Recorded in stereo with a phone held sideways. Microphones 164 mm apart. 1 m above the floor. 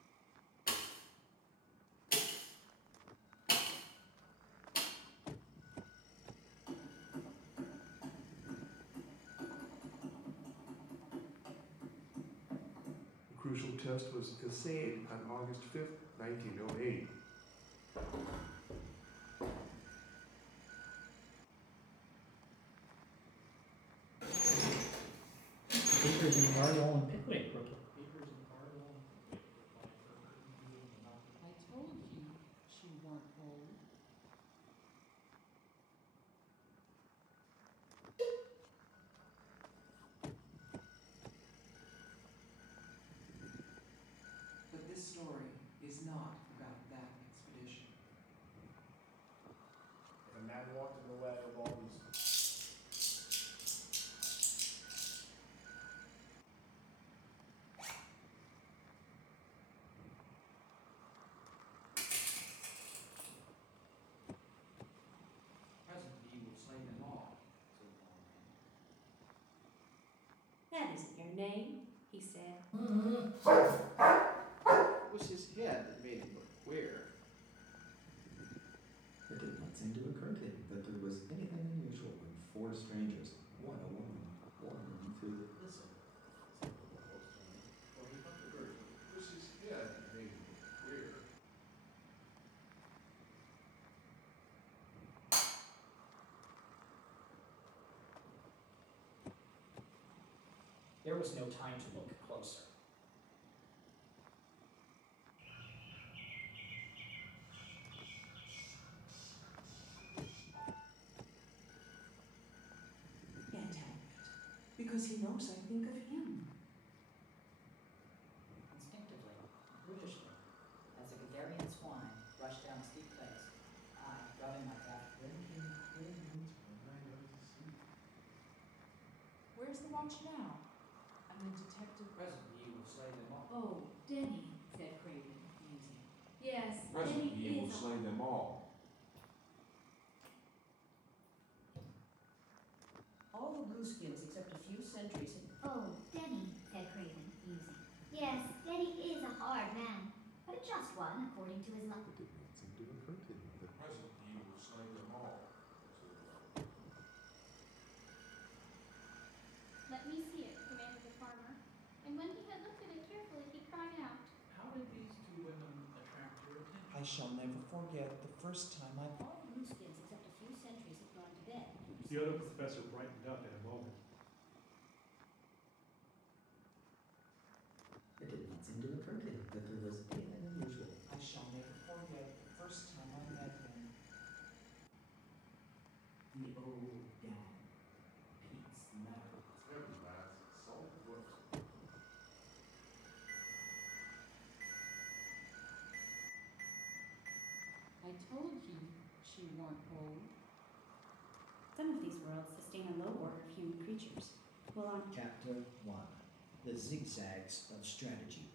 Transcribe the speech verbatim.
The crucial test was essayed on August fifth, nineteen oh eight. Papers in Marlowe and Pickwick were papers in Marlowe and Pickwick were applying for her doing the novel. I told you she weren't old. But this story is not about that expedition. If a man walked in the way of all these That isn't your name, he said. It was his head that made him look queer. It did not seem to occur to him that there was anything unusual when four strangers, one a woman, one through the... Listen, said the host to me. Well, he thought the bird. It was his head that made him look queer. There was no time to look closer. Can't help it, because he knows I think of him. Instinctively, brutishly, as a Gregarian swine rushed down a steep place, I, rubbing my back, where's the watch now? I'm a detective. Presently, you will slay them all. Oh, Denny, said Craven, musing. Yes, Presently, Denny you will is slay them all. All the blueskins except a few sentries had... Oh, Denny, said Craven, musing. Yes, Denny is a hard man, but a just one, according to his luck. It did not seem to occur to him that presently you will slay them all. Let me see it, commanded the farmer. And when he had looked at it carefully, he cried out, How did these two women attract your attention? I shall never forget the first time I... All the blueskins except a few sentries had gone to bed. The other professor brightened up in a moment. It did not seem to occur to him that there was anything unusual. I shall never forget the first time I met him. The old dad. Pete's metal. Very bad. Solid work. I told you she weren't old. Some of these worlds sustain a low order of human creatures. Well, on Chapter one. The Zigzags of Strategy.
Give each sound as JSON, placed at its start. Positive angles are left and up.
{"t": 0.7, "sound": "a pop", "side_deg": 65, "distance_m": 0.5}
{"t": 6.7, "sound": "keys jangling", "side_deg": 25, "distance_m": 1.0}
{"t": 13.3, "sound": "a man speaking", "side_deg": 10, "distance_m": 0.6}
{"t": 17.9, "sound": "a thud", "side_deg": 35, "distance_m": 0.8}
{"t": 24.2, "sound": "dishes clattering", "side_deg": 80, "distance_m": 0.5}
{"t": 25.9, "sound": "a man speaking", "side_deg": 55, "distance_m": 0.7}
{"t": 27.8, "sound": "a man speaking", "side_deg": 65, "distance_m": 1.3}
{"t": 31.4, "sound": "a woman speaking", "side_deg": 30, "distance_m": 0.5}
{"t": 38.2, "sound": "a cowbell", "side_deg": -55, "distance_m": 1.7}
{"t": 44.7, "sound": "a woman speaking", "side_deg": 75, "distance_m": 2.0}
{"t": 50.2, "sound": "a man speaking", "side_deg": -70, "distance_m": 2.0}
{"t": 52.1, "sound": "chewing", "side_deg": -75, "distance_m": 1.1}
{"t": 57.8, "sound": "a zipper", "side_deg": 5, "distance_m": 0.5}
{"t": 62.0, "sound": "crushing", "side_deg": 10, "distance_m": 1.3}
{"t": 65.9, "sound": "a man speaking", "side_deg": 70, "distance_m": 2.0}
{"t": 70.7, "sound": "a woman speaking", "side_deg": -45, "distance_m": 0.8}
{"t": 72.7, "sound": "a dog barking", "side_deg": 0, "distance_m": 1.9}
{"t": 75.0, "sound": "a man speaking", "side_deg": -45, "distance_m": 0.5}
{"t": 79.3, "sound": "a man speaking", "side_deg": -30, "distance_m": 0.9}
{"t": 85.5, "sound": "a man speaking", "side_deg": -45, "distance_m": 0.9}
{"t": 89.0, "sound": "a man speaking", "side_deg": -50, "distance_m": 1.3}
{"t": 95.3, "sound": "breaking glass", "side_deg": 50, "distance_m": 1.4}
{"t": 101.0, "sound": "a man speaking", "side_deg": -40, "distance_m": 1.8}
{"t": 105.4, "sound": "a bird", "side_deg": -55, "distance_m": 0.7}
{"t": 110.5, "sound": "a piano", "side_deg": -65, "distance_m": 1.9}
{"t": 113.5, "sound": "a woman speaking", "side_deg": 45, "distance_m": 1.1}
{"t": 118.7, "sound": "a man speaking", "side_deg": 50, "distance_m": 1.1}
{"t": 125.2, "sound": "a man speaking", "side_deg": 65, "distance_m": 2.0}
{"t": 129.6, "sound": "a woman speaking", "side_deg": 20, "distance_m": 0.7}
{"t": 132.2, "sound": "a man speaking", "side_deg": 55, "distance_m": 1.2}
{"t": 133.5, "sound": "a woman speaking", "side_deg": 65, "distance_m": 1.4}
{"t": 136.9, "sound": "a man speaking", "side_deg": 35, "distance_m": 1.5}
{"t": 139.2, "sound": "chewing", "side_deg": -50, "distance_m": 1.0}
{"t": 143.3, "sound": "a woman speaking", "side_deg": -20, "distance_m": 1.2}
{"t": 145.6, "sound": "a woman speaking", "side_deg": -10, "distance_m": 1.6}
{"t": 152.1, "sound": "a man speaking", "side_deg": 30, "distance_m": 0.5}
{"t": 153.8, "sound": "a man speaking", "side_deg": -55, "distance_m": 1.3}
{"t": 159.9, "sound": "a woman speaking", "side_deg": 0, "distance_m": 1.1}
{"t": 164.5, "sound": "a man speaking", "side_deg": -55, "distance_m": 1.6}
{"t": 166.9, "sound": "a woman speaking", "side_deg": -45, "distance_m": 0.5}
{"t": 169.2, "sound": "a woman speaking", "side_deg": 5, "distance_m": 0.9}
{"t": 172.1, "sound": "a man speaking", "side_deg": 55, "distance_m": 1.3}
{"t": 178.2, "sound": "a man speaking", "side_deg": 75, "distance_m": 1.6}
{"t": 181.1, "sound": "a woman speaking", "side_deg": 40, "distance_m": 1.6}
{"t": 186.3, "sound": "a man speaking", "side_deg": 20, "distance_m": 0.8}
{"t": 189.5, "sound": "a man speaking", "side_deg": -40, "distance_m": 1.5}
{"t": 193.3, "sound": "a ringtone", "side_deg": -20, "distance_m": 1.3}
{"t": 198.0, "sound": "a woman speaking", "side_deg": -30, "distance_m": 0.5}
{"t": 201.8, "sound": "a woman speaking", "side_deg": -40, "distance_m": 0.7}
{"t": 205.1, "sound": "a man speaking", "side_deg": 45, "distance_m": 0.6}